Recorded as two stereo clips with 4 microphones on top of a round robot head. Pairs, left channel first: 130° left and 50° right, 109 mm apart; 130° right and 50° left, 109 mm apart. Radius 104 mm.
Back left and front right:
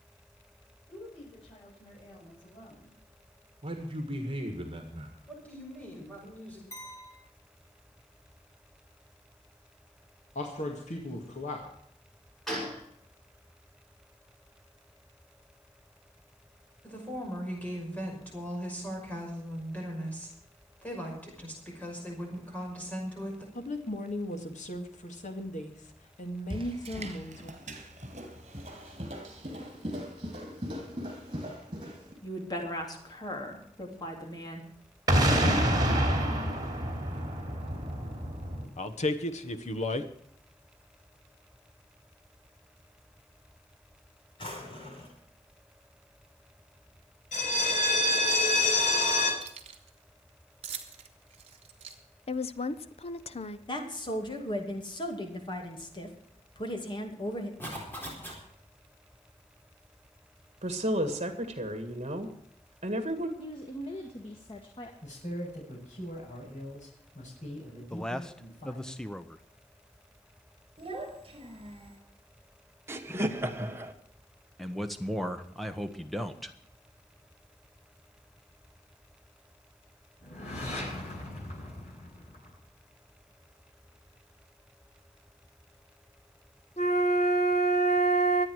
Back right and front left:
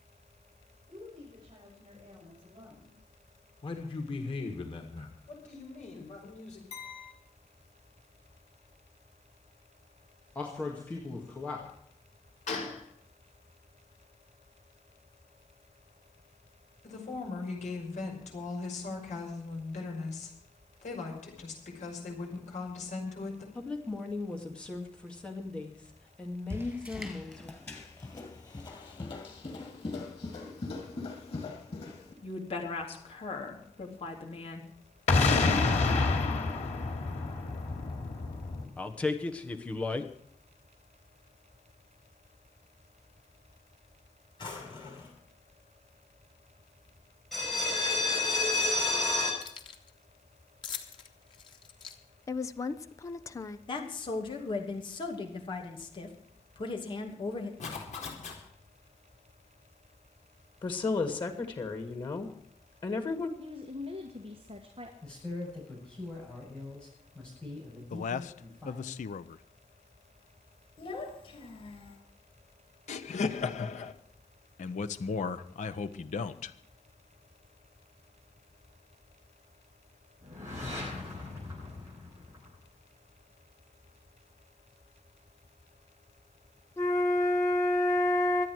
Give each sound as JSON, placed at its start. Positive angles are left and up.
{"t": 0.9, "sound": "a woman speaking", "azimuth_deg": 100, "distance_m": 7.0}
{"t": 3.6, "sound": "a man speaking", "azimuth_deg": -90, "distance_m": 2.0}
{"t": 5.3, "sound": "a man speaking", "azimuth_deg": -150, "distance_m": 10.0}
{"t": 6.7, "sound": "a clink", "azimuth_deg": -160, "distance_m": 6.5}
{"t": 10.3, "sound": "a man speaking", "azimuth_deg": 150, "distance_m": 1.9}
{"t": 12.5, "sound": "a gunshot", "azimuth_deg": -140, "distance_m": 5.5}
{"t": 16.8, "sound": "a woman speaking", "azimuth_deg": -150, "distance_m": 6.0}
{"t": 23.6, "sound": "a woman speaking", "azimuth_deg": 145, "distance_m": 2.0}
{"t": 26.5, "sound": "footsteps", "azimuth_deg": -15, "distance_m": 1.8}
{"t": 32.2, "sound": "a woman speaking", "azimuth_deg": -170, "distance_m": 3.0}
{"t": 35.1, "sound": "an explosion", "azimuth_deg": -105, "distance_m": 2.5}
{"t": 38.8, "sound": "a man speaking", "azimuth_deg": 150, "distance_m": 1.4}
{"t": 44.4, "sound": "a drawer", "azimuth_deg": 180, "distance_m": 7.5}
{"t": 47.3, "sound": "a bell", "azimuth_deg": 140, "distance_m": 5.5}
{"t": 49.4, "sound": "keys jangling", "azimuth_deg": -85, "distance_m": 1.3}
{"t": 52.3, "sound": "a woman speaking", "azimuth_deg": 165, "distance_m": 0.8}
{"t": 53.7, "sound": "a woman speaking", "azimuth_deg": 180, "distance_m": 2.5}
{"t": 57.6, "sound": "a zipper", "azimuth_deg": -155, "distance_m": 4.0}
{"t": 60.6, "sound": "a woman speaking", "azimuth_deg": -85, "distance_m": 1.9}
{"t": 63.4, "sound": "a woman speaking", "azimuth_deg": 90, "distance_m": 1.4}
{"t": 65.0, "sound": "a man speaking", "azimuth_deg": 140, "distance_m": 7.5}
{"t": 67.9, "sound": "a man speaking", "azimuth_deg": -140, "distance_m": 0.6}
{"t": 70.8, "sound": "a child speaking", "azimuth_deg": -95, "distance_m": 5.0}
{"t": 72.9, "sound": "laughter", "azimuth_deg": -120, "distance_m": 1.4}
{"t": 74.6, "sound": "a man speaking", "azimuth_deg": -140, "distance_m": 1.1}
{"t": 80.2, "sound": "a whoosh", "azimuth_deg": 115, "distance_m": 10.0}
{"t": 86.8, "sound": "a flute", "azimuth_deg": 160, "distance_m": 0.6}